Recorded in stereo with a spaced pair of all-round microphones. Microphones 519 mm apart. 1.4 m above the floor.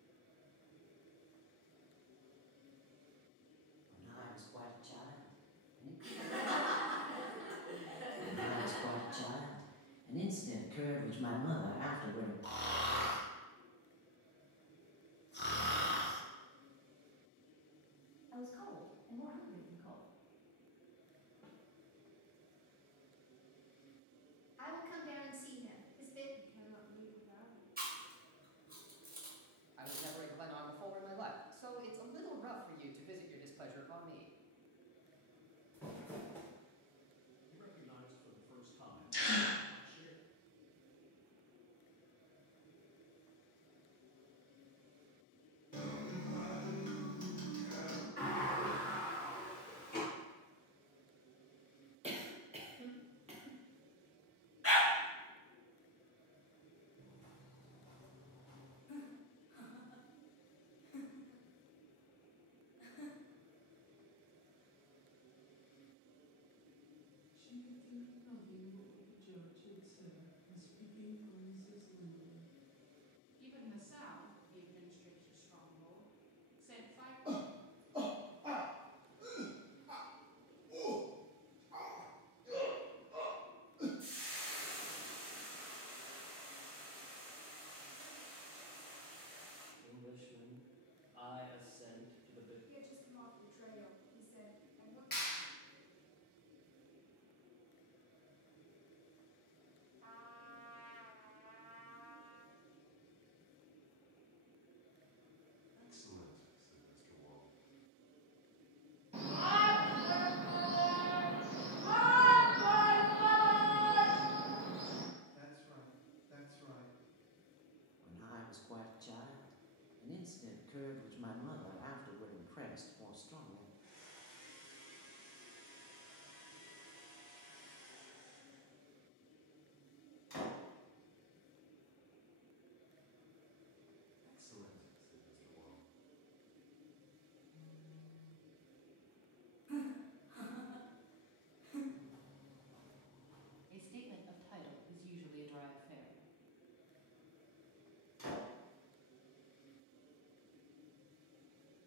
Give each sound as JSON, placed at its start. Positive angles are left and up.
{"t": 3.9, "sound": "a woman speaking", "side_deg": -20, "distance_m": 1.0}
{"t": 6.0, "sound": "laughter", "side_deg": -25, "distance_m": 1.1}
{"t": 8.2, "sound": "a woman speaking", "side_deg": 10, "distance_m": 1.7}
{"t": 12.4, "sound": "snoring", "side_deg": 20, "distance_m": 0.5}
{"t": 18.3, "sound": "a woman speaking", "side_deg": 55, "distance_m": 1.6}
{"t": 21.4, "sound": "a snare drum", "side_deg": 5, "distance_m": 0.5}
{"t": 24.6, "sound": "a woman speaking", "side_deg": 5, "distance_m": 1.3}
{"t": 26.4, "sound": "a woman speaking", "side_deg": -5, "distance_m": 1.8}
{"t": 27.8, "sound": "chewing", "side_deg": -20, "distance_m": 0.6}
{"t": 29.8, "sound": "a man speaking", "side_deg": -70, "distance_m": 0.6}
{"t": 35.7, "sound": "crumpling", "side_deg": 5, "distance_m": 0.6}
{"t": 37.5, "sound": "a man speaking", "side_deg": 5, "distance_m": 2.0}
{"t": 39.1, "sound": "a gasp", "side_deg": 50, "distance_m": 0.7}
{"t": 45.7, "sound": "a guitar", "side_deg": 15, "distance_m": 1.2}
{"t": 48.2, "sound": "a sliding door", "side_deg": 20, "distance_m": 1.6}
{"t": 52.0, "sound": "a cough", "side_deg": -15, "distance_m": 0.7}
{"t": 54.6, "sound": "a dog barking", "side_deg": 25, "distance_m": 0.9}
{"t": 57.0, "sound": "footsteps", "side_deg": -25, "distance_m": 1.5}
{"t": 58.9, "sound": "laughter", "side_deg": 75, "distance_m": 1.2}
{"t": 67.3, "sound": "a woman speaking", "side_deg": 60, "distance_m": 1.6}
{"t": 73.4, "sound": "a woman speaking", "side_deg": 0, "distance_m": 1.0}
{"t": 77.2, "sound": "a shout", "side_deg": -10, "distance_m": 0.6}
{"t": 84.0, "sound": "frying", "side_deg": -25, "distance_m": 1.1}
{"t": 89.8, "sound": "a man speaking", "side_deg": -20, "distance_m": 1.1}
{"t": 92.7, "sound": "a woman speaking", "side_deg": 35, "distance_m": 1.8}
{"t": 95.1, "sound": "a clap", "side_deg": 20, "distance_m": 0.8}
{"t": 100.0, "sound": "a trumpet", "side_deg": -15, "distance_m": 0.5}
{"t": 105.8, "sound": "a man speaking", "side_deg": 80, "distance_m": 0.9}
{"t": 109.1, "sound": "a shout", "side_deg": -10, "distance_m": 1.0}
{"t": 115.3, "sound": "a man speaking", "side_deg": -5, "distance_m": 1.3}
{"t": 118.0, "sound": "a woman speaking", "side_deg": 10, "distance_m": 0.5}
{"t": 123.7, "sound": "a blender", "side_deg": 30, "distance_m": 1.4}
{"t": 130.3, "sound": "a door slam", "side_deg": 45, "distance_m": 1.2}
{"t": 134.2, "sound": "a man speaking", "side_deg": -5, "distance_m": 1.2}
{"t": 137.5, "sound": "a phone buzzing", "side_deg": 40, "distance_m": 0.8}
{"t": 139.7, "sound": "laughter", "side_deg": 30, "distance_m": 1.6}
{"t": 141.9, "sound": "footsteps", "side_deg": -20, "distance_m": 2.0}
{"t": 143.7, "sound": "a woman speaking", "side_deg": -50, "distance_m": 0.7}
{"t": 148.2, "sound": "a door slam", "side_deg": 30, "distance_m": 1.4}